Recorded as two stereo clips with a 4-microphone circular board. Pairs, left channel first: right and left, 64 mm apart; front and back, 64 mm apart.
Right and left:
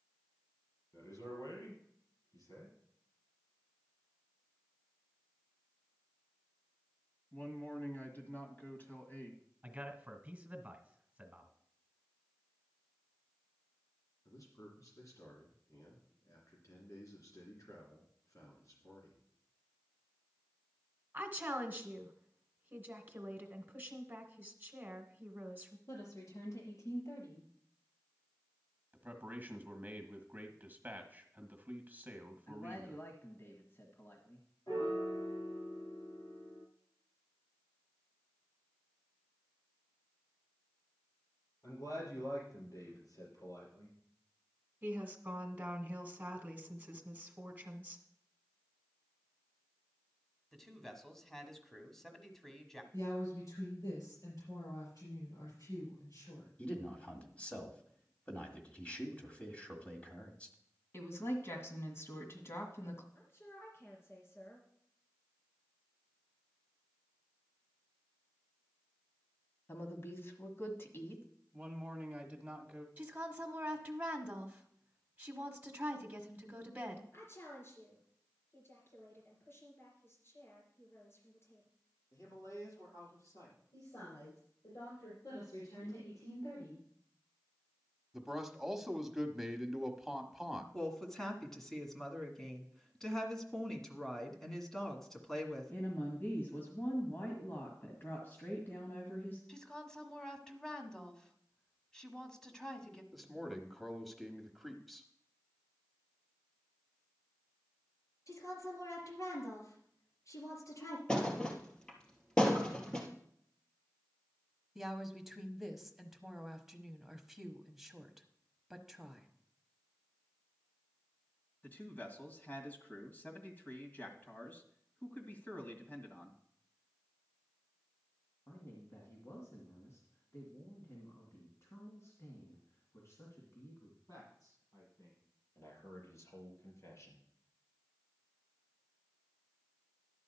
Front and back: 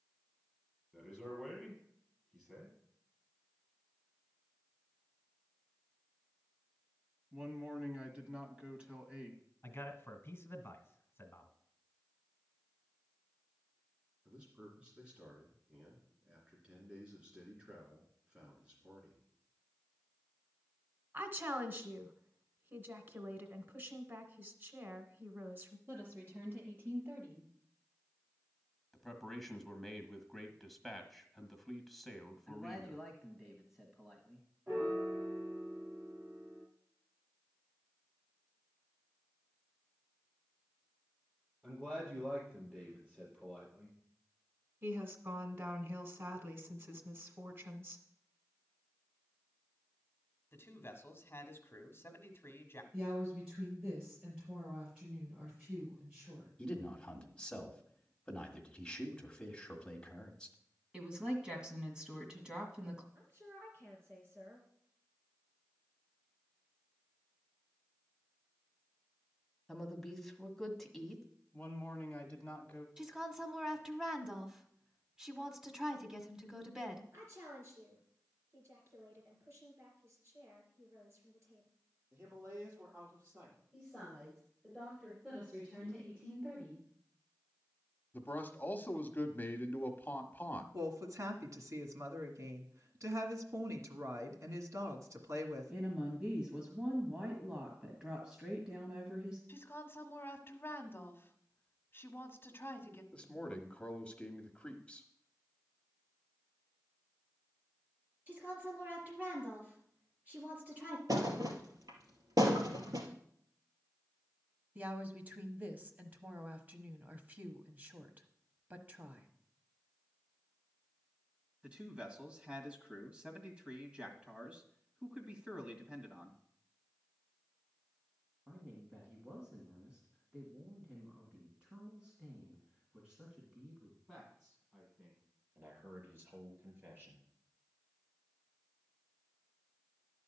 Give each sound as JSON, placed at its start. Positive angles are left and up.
{"t": 0.9, "sound": "a man speaking", "azimuth_deg": -100, "distance_m": 6.0}
{"t": 7.3, "sound": "a man speaking", "azimuth_deg": -120, "distance_m": 1.9}
{"t": 9.6, "sound": "a man speaking", "azimuth_deg": 25, "distance_m": 1.5}
{"t": 14.2, "sound": "a man speaking", "azimuth_deg": -110, "distance_m": 3.0}
{"t": 21.1, "sound": "a woman speaking", "azimuth_deg": 140, "distance_m": 1.5}
{"t": 25.9, "sound": "a woman speaking", "azimuth_deg": -125, "distance_m": 5.0}
{"t": 28.9, "sound": "a man speaking", "azimuth_deg": 85, "distance_m": 1.4}
{"t": 32.5, "sound": "a man speaking", "azimuth_deg": -95, "distance_m": 1.3}
{"t": 34.7, "sound": "a piano", "azimuth_deg": -120, "distance_m": 6.5}
{"t": 41.6, "sound": "a man speaking", "azimuth_deg": -110, "distance_m": 4.5}
{"t": 44.8, "sound": "a woman speaking", "azimuth_deg": 145, "distance_m": 1.6}
{"t": 50.5, "sound": "a man speaking", "azimuth_deg": -10, "distance_m": 1.3}
{"t": 52.9, "sound": "a woman speaking", "azimuth_deg": -105, "distance_m": 6.0}
{"t": 56.6, "sound": "a man speaking", "azimuth_deg": -55, "distance_m": 1.6}
{"t": 60.9, "sound": "a woman speaking", "azimuth_deg": -110, "distance_m": 1.9}
{"t": 63.1, "sound": "a woman speaking", "azimuth_deg": -135, "distance_m": 3.0}
{"t": 69.7, "sound": "a woman speaking", "azimuth_deg": -85, "distance_m": 1.6}
{"t": 71.5, "sound": "a man speaking", "azimuth_deg": 45, "distance_m": 1.4}
{"t": 73.0, "sound": "a woman speaking", "azimuth_deg": 120, "distance_m": 1.1}
{"t": 77.1, "sound": "a woman speaking", "azimuth_deg": -140, "distance_m": 4.0}
{"t": 82.1, "sound": "a man speaking", "azimuth_deg": -125, "distance_m": 5.5}
{"t": 83.7, "sound": "a woman speaking", "azimuth_deg": -100, "distance_m": 4.5}
{"t": 85.2, "sound": "a woman speaking", "azimuth_deg": -105, "distance_m": 4.0}
{"t": 88.1, "sound": "a man speaking", "azimuth_deg": 10, "distance_m": 1.1}
{"t": 90.7, "sound": "a woman speaking", "azimuth_deg": -175, "distance_m": 1.7}
{"t": 95.7, "sound": "a woman speaking", "azimuth_deg": -110, "distance_m": 1.9}
{"t": 99.5, "sound": "a woman speaking", "azimuth_deg": -15, "distance_m": 1.3}
{"t": 103.1, "sound": "a man speaking", "azimuth_deg": -5, "distance_m": 1.3}
{"t": 108.3, "sound": "a woman speaking", "azimuth_deg": -115, "distance_m": 3.5}
{"t": 111.1, "sound": "a thud", "azimuth_deg": -165, "distance_m": 2.0}
{"t": 114.8, "sound": "a woman speaking", "azimuth_deg": 170, "distance_m": 1.0}
{"t": 121.6, "sound": "a man speaking", "azimuth_deg": -125, "distance_m": 1.8}
{"t": 128.5, "sound": "a man speaking", "azimuth_deg": -110, "distance_m": 2.0}
{"t": 134.1, "sound": "a man speaking", "azimuth_deg": -100, "distance_m": 7.5}
{"t": 135.6, "sound": "a man speaking", "azimuth_deg": -125, "distance_m": 3.5}